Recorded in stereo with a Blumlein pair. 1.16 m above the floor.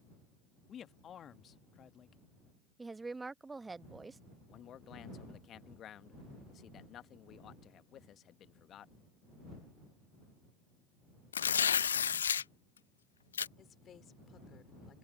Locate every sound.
0.7 s a man speaking: 25° left
2.8 s a woman speaking: 10° right
4.5 s a man speaking: 30° left
11.3 s tearing paper: 70° left
13.6 s a woman speaking: 25° left